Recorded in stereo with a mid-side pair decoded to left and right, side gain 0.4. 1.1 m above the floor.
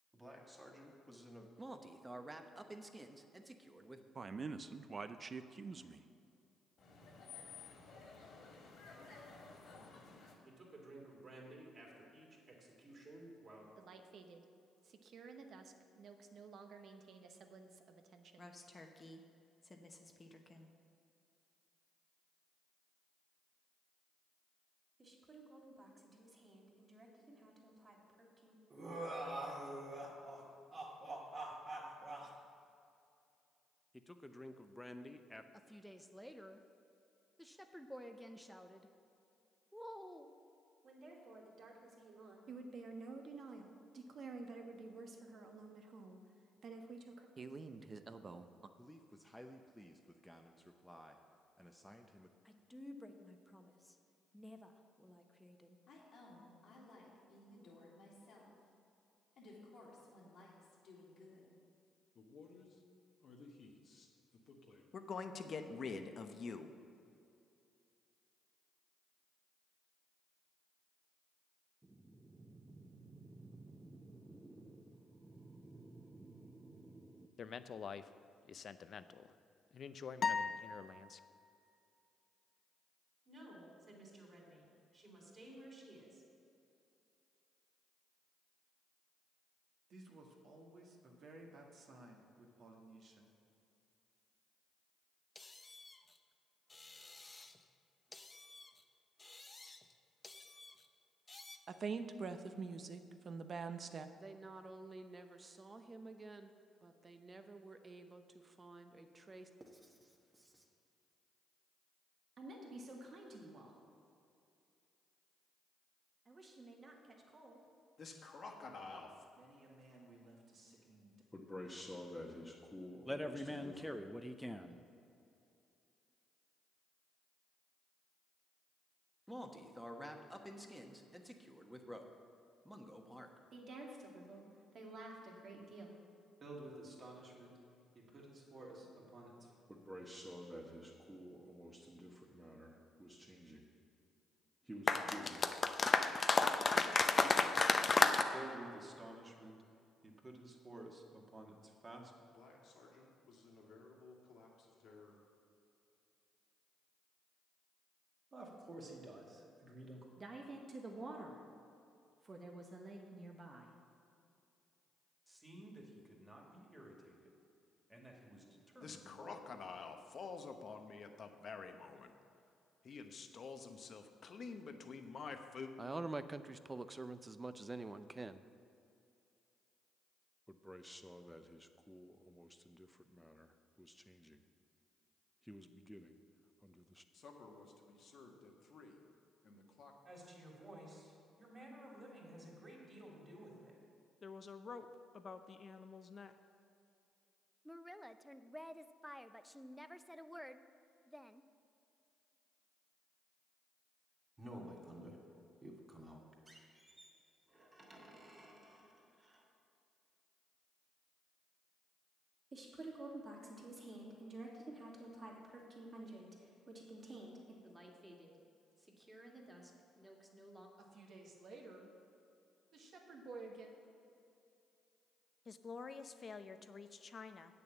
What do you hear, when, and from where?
0.1 s a man speaking: 15° right, 2.5 m; by 1.5 s 5° right, 1.3 m
1.6 s a man speaking: 25° right, 1.0 m
4.2 s a man speaking: 40° right, 0.6 m
6.8 s laughter: 65° left, 2.5 m
10.4 s a man speaking: 45° right, 3 m
13.8 s a woman speaking: 65° right, 0.9 m
18.4 s a woman speaking: 25° left, 1.1 m
25.0 s a woman speaking: 35° right, 3 m
28.7 s laughter: 55° right, 2.5 m
33.9 s a man speaking: 10° left, 0.8 m
35.5 s a woman speaking: 5° right, 0.7 m
40.8 s a woman speaking: 65° right, 2.5 m
42.5 s a woman speaking: 60° right, 1.2 m
47.4 s a man speaking: 40° right, 0.7 m
48.8 s a man speaking: straight ahead, 0.8 m
52.5 s a woman speaking: 5° left, 1.1 m
55.9 s a woman speaking: 70° left, 2.5 m
62.1 s a man speaking: 65° left, 1.3 m
64.9 s a man speaking: 50° left, 0.9 m
71.8 s breathing: 20° right, 0.7 m
77.4 s a man speaking: 50° left, 0.5 m
80.2 s a guitar: 50° left, 0.6 m
83.2 s a woman speaking: 40° right, 3.5 m
89.9 s a man speaking: 65° right, 1.6 m
95.3 s a squeak: 20° left, 0.8 m
101.7 s a woman speaking: 50° right, 0.7 m
104.2 s a woman speaking: 35° right, 0.9 m
109.6 s writing: 20° right, 1.3 m
112.4 s a woman speaking: 55° right, 1.7 m
116.2 s a woman speaking: 35° right, 1.8 m
118.0 s a man speaking: 50° left, 1.7 m
119.3 s a man speaking: 60° right, 2.5 m
121.3 s a man speaking: 10° left, 1.2 m
123.0 s a man speaking: straight ahead, 0.7 m
129.3 s a man speaking: 5° right, 1.2 m
133.5 s a woman speaking: 60° right, 2 m
136.4 s a man speaking: 50° right, 3 m
139.7 s a man speaking: 20° right, 1.3 m
144.9 s a clap: 30° left, 0.7 m
148.3 s a man speaking: 35° right, 1.7 m
152.3 s a man speaking: 65° left, 2.5 m
158.3 s a man speaking: 45° right, 2 m
160.2 s a woman speaking: 40° right, 1.1 m
165.3 s a man speaking: 15° right, 2 m
168.8 s a man speaking: 50° left, 1.0 m
175.8 s a man speaking: 25° right, 0.5 m
180.5 s a man speaking: straight ahead, 0.7 m
187.1 s a man speaking: 60° left, 1.5 m
190.1 s a woman speaking: 40° right, 3.5 m
194.2 s a woman speaking: 40° left, 0.6 m
197.7 s a woman speaking: straight ahead, 0.6 m
204.4 s a man speaking: 20° right, 2.5 m
206.4 s a squeak: 25° right, 3 m
212.5 s a woman speaking: 40° right, 2.5 m
217.6 s a woman speaking: 15° right, 2 m
220.8 s a woman speaking: 65° right, 1.6 m
225.4 s a woman speaking: 40° left, 0.7 m